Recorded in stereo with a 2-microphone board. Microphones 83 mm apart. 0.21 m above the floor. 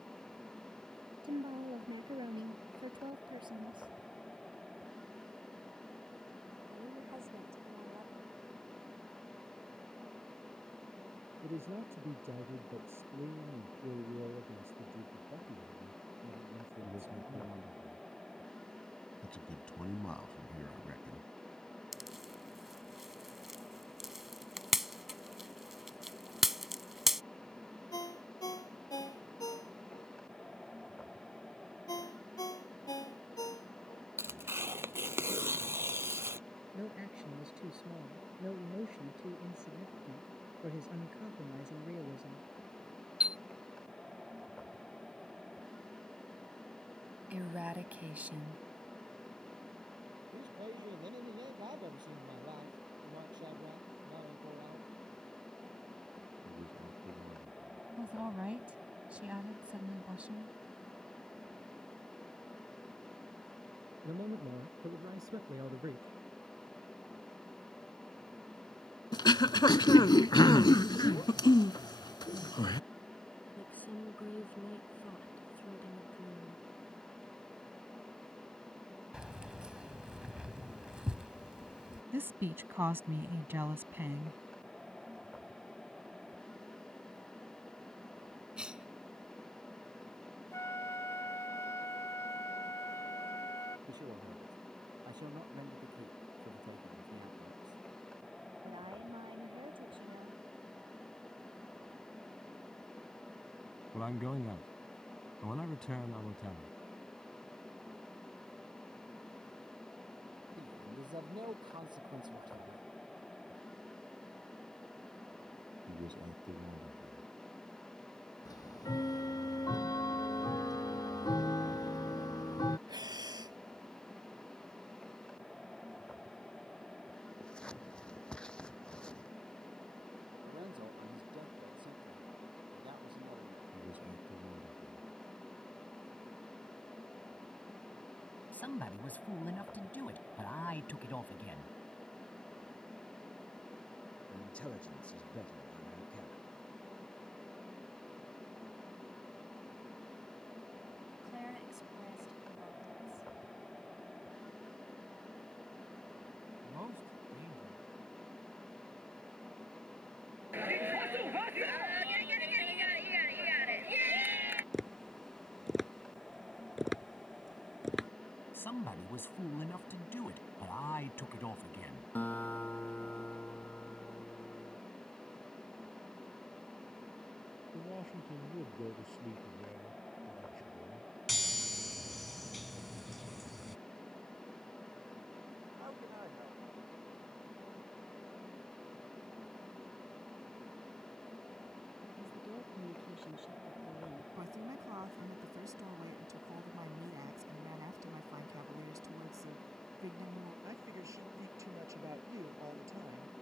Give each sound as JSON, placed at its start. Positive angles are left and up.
{"t": 1.2, "sound": "a woman speaking", "side_deg": -70}
{"t": 6.7, "sound": "a woman speaking", "side_deg": -30}
{"t": 11.4, "sound": "a man speaking", "side_deg": -30}
{"t": 16.8, "sound": "a man speaking", "side_deg": -10}
{"t": 19.2, "sound": "a man speaking", "side_deg": 15}
{"t": 21.9, "sound": "a pop", "side_deg": -5}
{"t": 27.9, "sound": "a ringtone", "side_deg": 50}
{"t": 34.2, "sound": "tearing paper", "side_deg": -30}
{"t": 36.7, "sound": "a man speaking", "side_deg": -10}
{"t": 43.2, "sound": "a chime", "side_deg": -10}
{"t": 47.3, "sound": "a woman speaking", "side_deg": -20}
{"t": 50.3, "sound": "a man speaking", "side_deg": -60}
{"t": 56.5, "sound": "a man speaking", "side_deg": -55}
{"t": 58.0, "sound": "a woman speaking", "side_deg": -15}
{"t": 64.0, "sound": "a man speaking", "side_deg": -50}
{"t": 69.1, "sound": "throat clearing", "side_deg": 65}
{"t": 73.6, "sound": "a woman speaking", "side_deg": 20}
{"t": 79.1, "sound": "keys jangling", "side_deg": -10}
{"t": 82.1, "sound": "a woman speaking", "side_deg": -25}
{"t": 88.6, "sound": "a cough", "side_deg": -10}
{"t": 90.5, "sound": "a flute", "side_deg": 35}
{"t": 93.9, "sound": "a man speaking", "side_deg": -55}
{"t": 98.6, "sound": "a woman speaking", "side_deg": -80}
{"t": 103.9, "sound": "a man speaking", "side_deg": 10}
{"t": 110.6, "sound": "a man speaking", "side_deg": -65}
{"t": 115.9, "sound": "a man speaking", "side_deg": -65}
{"t": 118.5, "sound": "ticking", "side_deg": 50}
{"t": 122.9, "sound": "breathing", "side_deg": -55}
{"t": 127.4, "sound": "scissors", "side_deg": 10}
{"t": 130.3, "sound": "a man speaking", "side_deg": -75}
{"t": 133.7, "sound": "a man speaking", "side_deg": -20}
{"t": 138.5, "sound": "a man speaking", "side_deg": 20}
{"t": 144.3, "sound": "a man speaking", "side_deg": 15}
{"t": 151.2, "sound": "a woman speaking", "side_deg": -5}
{"t": 156.6, "sound": "a man speaking", "side_deg": -25}
{"t": 160.5, "sound": "a shout", "side_deg": -25}
{"t": 164.7, "sound": "tapping", "side_deg": 0}
{"t": 168.5, "sound": "a man speaking", "side_deg": 25}
{"t": 172.2, "sound": "a guitar", "side_deg": 20}
{"t": 177.7, "sound": "a man speaking", "side_deg": 5}
{"t": 181.3, "sound": "a chime", "side_deg": 0}
{"t": 185.8, "sound": "a man speaking", "side_deg": -40}
{"t": 192.2, "sound": "a woman speaking", "side_deg": -5}
{"t": 194.3, "sound": "a woman speaking", "side_deg": -45}
{"t": 200.6, "sound": "a man speaking", "side_deg": -40}